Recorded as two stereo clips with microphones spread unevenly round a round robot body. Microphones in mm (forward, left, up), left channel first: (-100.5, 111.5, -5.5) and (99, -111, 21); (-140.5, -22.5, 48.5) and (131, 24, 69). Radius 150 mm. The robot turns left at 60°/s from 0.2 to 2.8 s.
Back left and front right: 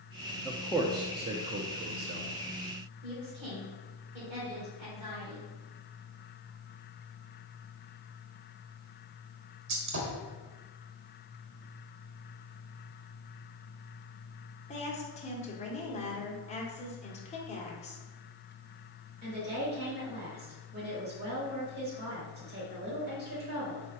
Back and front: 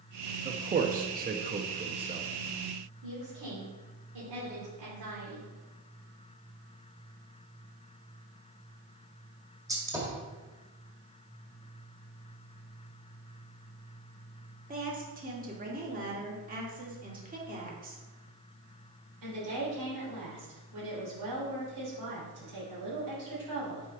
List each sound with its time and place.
0.5 s a man speaking: 55° left, 0.6 m; by 2.3 s 60° right, 0.6 m
3.0 s a woman speaking: 5° left, 2.0 m
9.7 s a gunshot: 70° right, 1.4 m
14.7 s a woman speaking: 70° left, 1.7 m
19.2 s a woman speaking: 10° left, 2.5 m